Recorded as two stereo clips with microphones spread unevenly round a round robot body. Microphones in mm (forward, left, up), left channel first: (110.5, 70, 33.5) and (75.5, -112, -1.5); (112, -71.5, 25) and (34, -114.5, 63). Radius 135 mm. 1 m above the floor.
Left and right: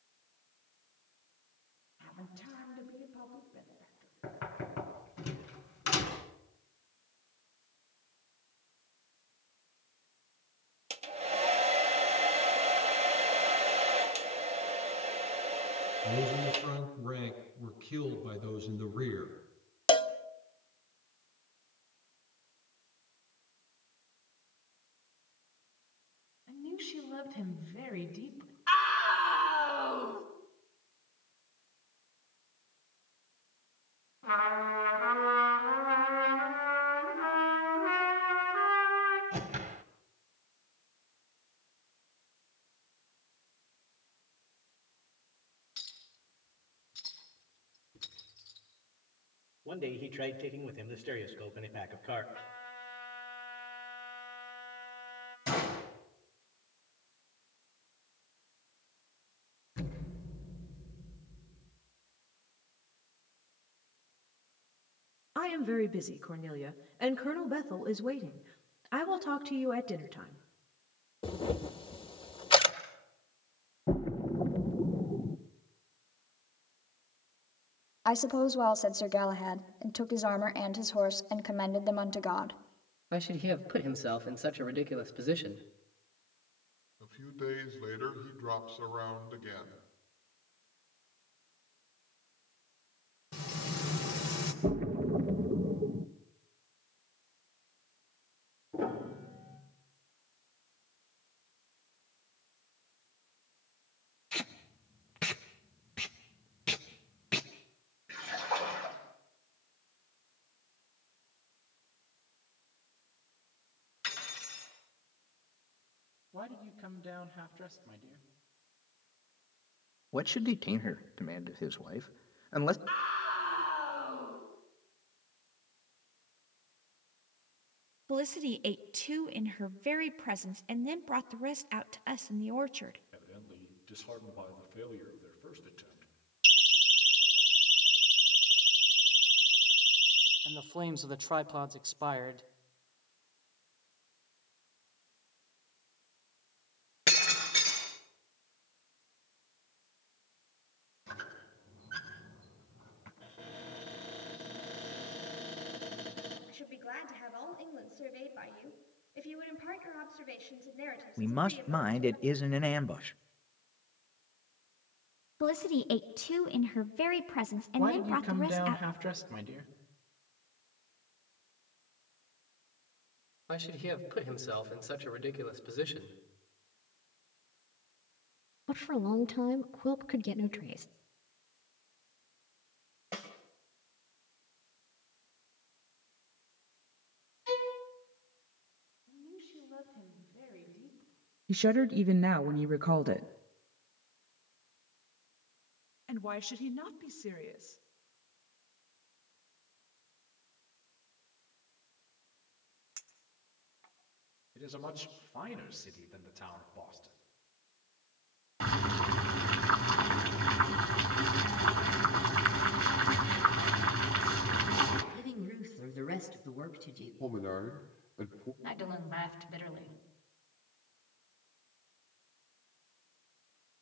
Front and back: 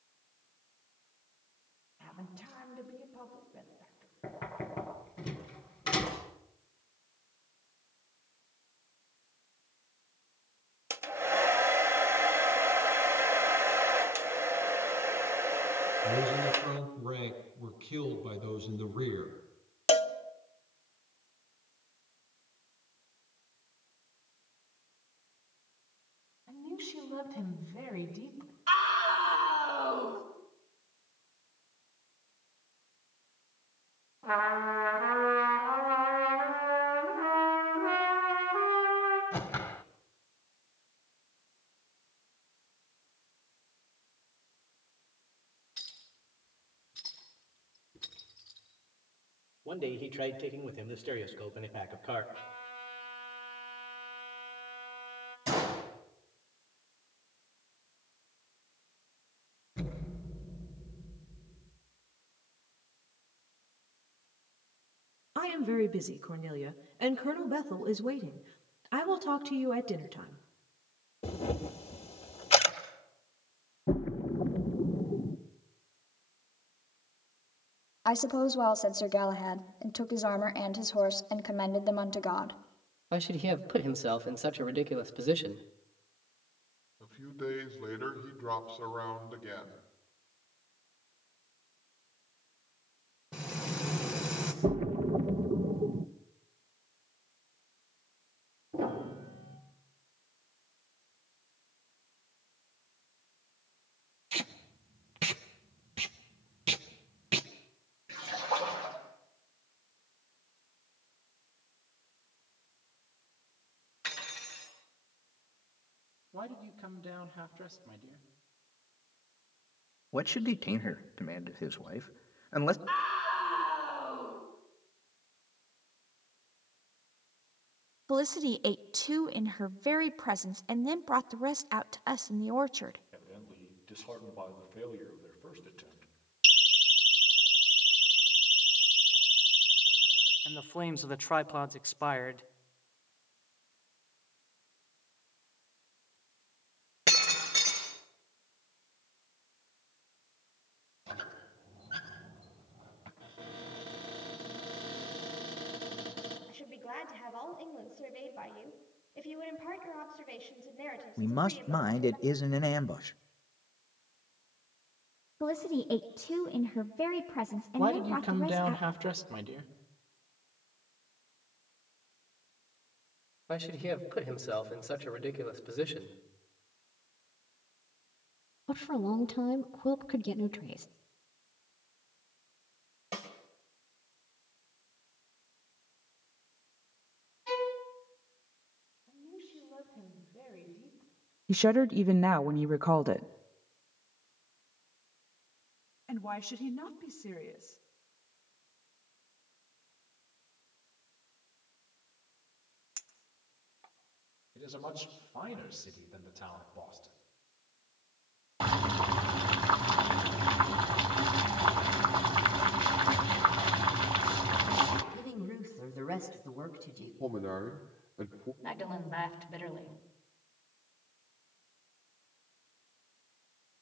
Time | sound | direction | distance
2.0 | a woman speaking | 120° left | 6 m
4.2 | knocking | 90° left | 4 m
10.9 | a hair dryer | 70° right | 0.7 m
16.0 | a man speaking | 150° right | 5 m
19.9 | a cowbell | 25° left | 0.9 m
26.5 | a woman speaking | 145° left | 6 m
28.7 | a scream | 165° left | 5 m
34.2 | a trumpet | 135° left | 7.5 m
39.3 | a whoosh | 50° right | 1.3 m
45.8 | a clink | 115° left | 5.5 m
49.6 | a man speaking | 160° right | 3 m
52.3 | a trumpet | 160° right | 3 m
55.5 | a gunshot | 155° left | 6.5 m
59.8 | an explosion | 95° left | 5.5 m
65.3 | a woman speaking | 175° left | 1.4 m
71.2 | a camera shutter | 20° left | 1.5 m
73.9 | a splash | 40° left | 1.1 m
78.0 | a woman speaking | 5° left | 1.4 m
83.1 | a man speaking | 155° right | 1.1 m
87.0 | a man speaking | 110° left | 4.5 m
93.3 | frying | 125° left | 3 m
94.6 | a splash | 150° right | 0.7 m
98.7 | a piano | straight behind | 3.5 m
104.3 | tape being pulled | 170° left | 0.6 m
108.1 | a splash | 175° left | 4.5 m
114.0 | cutlery clinking | 110° left | 9.5 m
116.3 | a man speaking | 170° right | 2.5 m
120.1 | a man speaking | 5° left | 1.1 m
122.9 | a scream | 110° left | 6.5 m
128.1 | a woman speaking | 90° right | 0.7 m
133.1 | a man speaking | 120° left | 6.5 m
136.4 | a siren | 165° right | 3.5 m
140.4 | a man speaking | 40° right | 0.9 m
147.1 | breaking glass | 150° left | 9 m
151.1 | a squeak | 155° right | 5 m
153.2 | a cupboard door | 170° right | 3.5 m
156.5 | a woman speaking | 95° left | 5 m
161.2 | a man speaking | 10° right | 0.5 m
165.4 | a woman speaking | 85° left | 0.6 m
167.8 | a man speaking | 140° right | 1.7 m
173.5 | a man speaking | 110° left | 3 m
178.7 | a woman speaking | 45° left | 1.2 m
183.1 | a snare drum | 175° left | 2.5 m
187.5 | a violin | 110° left | 4.5 m
189.1 | a woman speaking | 115° left | 5 m
191.5 | a woman speaking | 80° right | 0.5 m
196.1 | a woman speaking | 75° left | 1.4 m
203.0 | a clink | 125° right | 1.3 m
204.6 | a man speaking | 170° left | 6 m
208.6 | boiling | 135° right | 2 m
215.1 | a woman speaking | 140° left | 5 m
217.2 | a man speaking | 155° left | 1.3 m
218.6 | a woman speaking | 110° left | 4 m